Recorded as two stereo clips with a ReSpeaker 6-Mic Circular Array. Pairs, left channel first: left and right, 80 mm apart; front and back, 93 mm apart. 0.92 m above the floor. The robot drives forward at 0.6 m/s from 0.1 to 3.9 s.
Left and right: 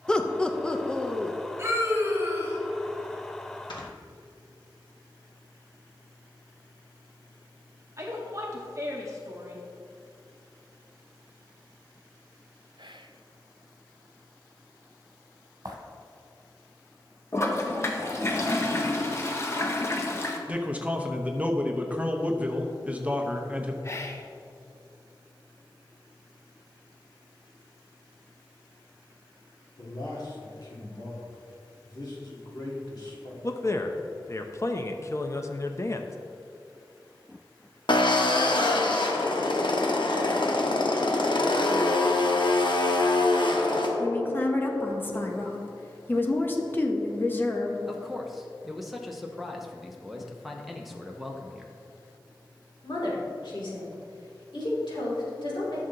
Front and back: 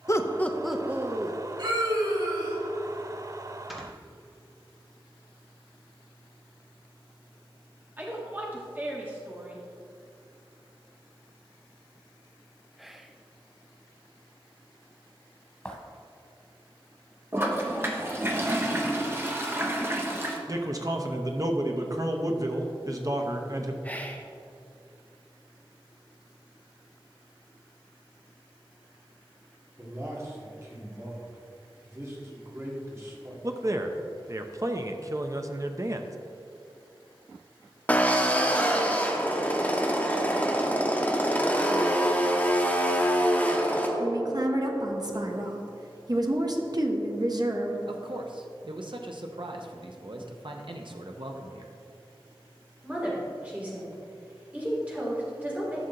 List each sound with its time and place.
0.1 s laughter: 15° left, 0.6 m; by 1.4 s 165° left, 0.7 m
1.6 s a scream: 145° right, 2.5 m; by 2.6 s 150° right, 3 m
3.7 s snoring: 90° left, 1.4 m; by 3.9 s 95° left, 1.5 m
8.0 s a woman speaking: 120° right, 0.9 m
12.8 s whispering: 95° right, 0.6 m
15.7 s footsteps: 75° right, 1.3 m
17.3 s a toilet flushing: 130° left, 0.9 m
20.5 s a man speaking: 155° right, 0.8 m
23.8 s whispering: 65° left, 0.6 m
29.8 s a man speaking: 120° left, 2.0 m
33.4 s a man speaking: 135° left, 0.5 m
37.9 s a drill: 70° left, 0.9 m
44.0 s a woman speaking: 150° left, 0.9 m
47.9 s a man speaking: straight behind, 0.7 m
52.8 s a woman speaking: 105° left, 2.5 m